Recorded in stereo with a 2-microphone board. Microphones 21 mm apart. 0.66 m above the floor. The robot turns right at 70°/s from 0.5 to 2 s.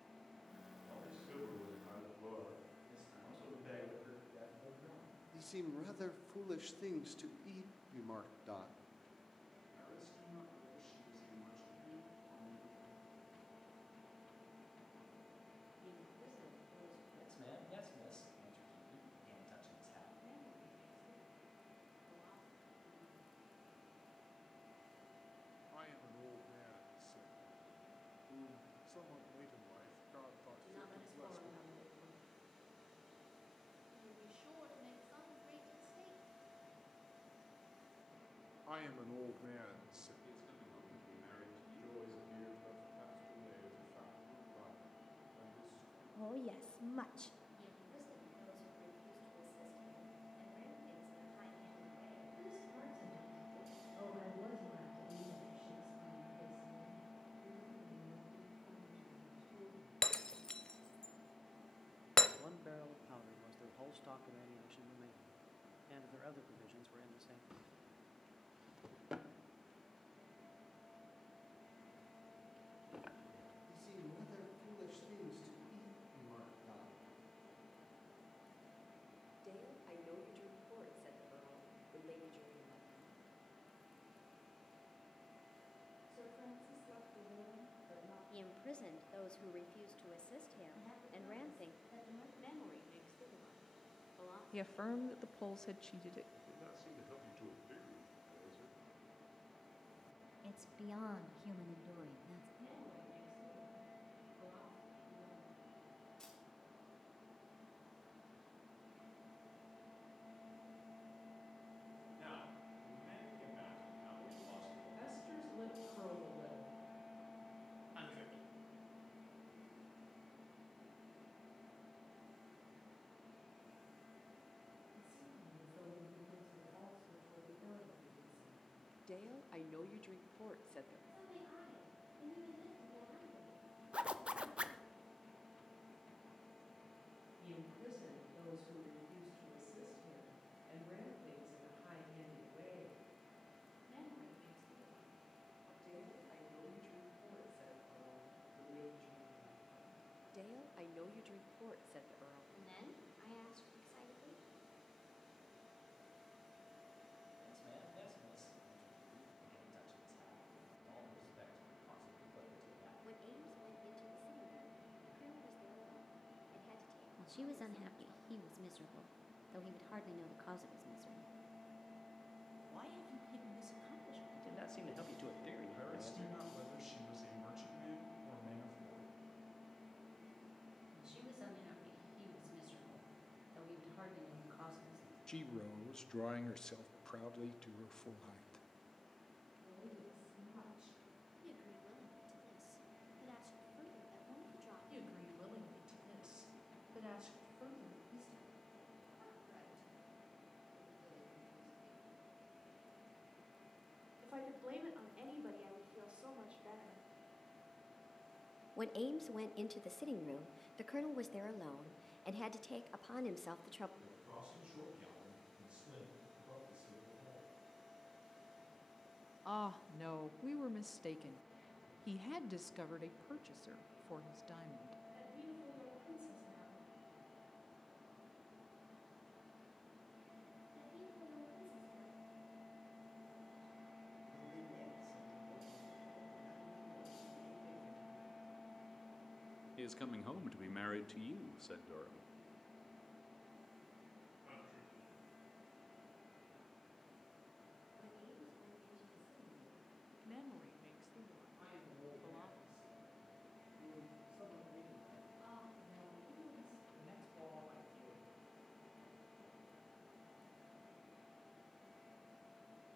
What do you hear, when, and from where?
0.8 s a man speaking: 105° right, 5 m; by 3.9 s 25° right, 5 m
2.9 s a man speaking: 70° right (ahead or behind), 7 m
5.3 s a man speaking: 5° right (ahead or behind), 0.9 m
9.7 s a man speaking: 20° left (ahead or behind), 6 m
15.8 s a woman speaking: 75° right (ahead or behind), 7 m
17.1 s a man speaking: 50° left (ahead or behind), 3.5 m
20.2 s a woman speaking: 25° right (ahead or behind), 2 m
25.7 s a man speaking: 15° left (ahead or behind), 0.9 m
30.5 s a woman speaking: 35° right (ahead or behind), 2.5 m
33.9 s a woman speaking: 50° right (ahead or behind), 1.6 m
38.7 s a man speaking: 40° right (ahead or behind), 1.0 m
40.2 s a man speaking: 45° left (ahead or behind), 1.7 m
41.8 s a man speaking: 5° left (ahead or behind), 3 m
46.1 s a woman speaking: 45° left (ahead or behind), 0.8 m
47.5 s a woman speaking: centre (ahead or behind), 4.5 m
52.4 s a woman speaking: 55° right (ahead or behind), 2.5 m
57.4 s a woman speaking: 65° right (ahead or behind), 8 m
60.0 s breaking glass: 40° left (ahead or behind), 0.5 m
62.4 s a man speaking: 35° right (ahead or behind), 0.7 m
67.5 s a drawer: 30° right (ahead or behind), 0.5 m
73.7 s a man speaking: centre (ahead or behind), 4.5 m
79.4 s a woman speaking: 5° left (ahead or behind), 2 m
86.1 s a woman speaking: 15° left (ahead or behind), 3 m
88.3 s a woman speaking: 55° left (ahead or behind), 0.8 m
90.7 s a woman speaking: 25° left (ahead or behind), 4 m
92.4 s a woman speaking: 70° left (ahead or behind), 2.0 m
94.5 s a woman speaking: 25° left (ahead or behind), 0.5 m
96.3 s a man speaking: 15° right (ahead or behind), 2 m
100.4 s a woman speaking: 25° right (ahead or behind), 0.7 m
102.6 s a woman speaking: 75° right (ahead or behind), 8.5 m
106.2 s a camera shutter: 35° left (ahead or behind), 4 m
112.2 s a man speaking: 25° right (ahead or behind), 5 m
115.0 s a woman speaking: 10° left (ahead or behind), 3 m
118.0 s a man speaking: 55° right (ahead or behind), 5 m
124.9 s a woman speaking: 40° right (ahead or behind), 4 m
129.1 s a woman speaking: 45° left (ahead or behind), 0.7 m
131.1 s a woman speaking: 80° right, 5 m
133.9 s a zipper: 65° right (ahead or behind), 0.6 m
137.4 s a woman speaking: 30° right (ahead or behind), 3.5 m
143.9 s a woman speaking: 20° left (ahead or behind), 5 m
145.8 s a woman speaking: 25° left (ahead or behind), 5 m
150.3 s a woman speaking: 25° right (ahead or behind), 0.6 m
152.5 s a woman speaking: 40° left (ahead or behind), 2 m
157.4 s a man speaking: 10° left (ahead or behind), 3.5 m
163.0 s a woman speaking: 35° left (ahead or behind), 1.4 m
167.2 s a woman speaking: 5° left (ahead or behind), 0.6 m
172.7 s a man speaking: 30° right (ahead or behind), 1.4 m
174.3 s a man speaking: 30° left (ahead or behind), 1.2 m
175.7 s a man speaking: 20° right (ahead or behind), 2.5 m
180.9 s a woman speaking: 40° right (ahead or behind), 4.5 m
185.3 s a man speaking: 25° left (ahead or behind), 0.8 m
189.6 s a woman speaking: 50° right (ahead or behind), 6 m
191.4 s a woman speaking: 5° right (ahead or behind), 1.5 m
194.9 s a woman speaking: 40° right (ahead or behind), 2.5 m
198.1 s a woman speaking: 40° right (ahead or behind), 4.5 m
204.2 s a woman speaking: 65° right (ahead or behind), 2 m
208.8 s a woman speaking: 10° left (ahead or behind), 0.6 m
214.0 s a man speaking: 85° right, 7 m
219.4 s a woman speaking: centre (ahead or behind), 0.5 m
225.1 s a woman speaking: 80° right, 6 m
230.7 s a woman speaking: 80° right, 9 m
234.3 s a man speaking: centre (ahead or behind), 4 m
239.8 s a man speaking: 15° left (ahead or behind), 0.6 m
244.4 s a man speaking: 75° right (ahead or behind), 5 m
248.0 s a woman speaking: 75° right (ahead or behind), 8 m
250.2 s a woman speaking: 5° right (ahead or behind), 1.3 m
251.6 s a man speaking: 75° right (ahead or behind), 7.5 m
255.4 s a woman speaking: 65° right (ahead or behind), 6.5 m
256.9 s a man speaking: 20° right (ahead or behind), 3.5 m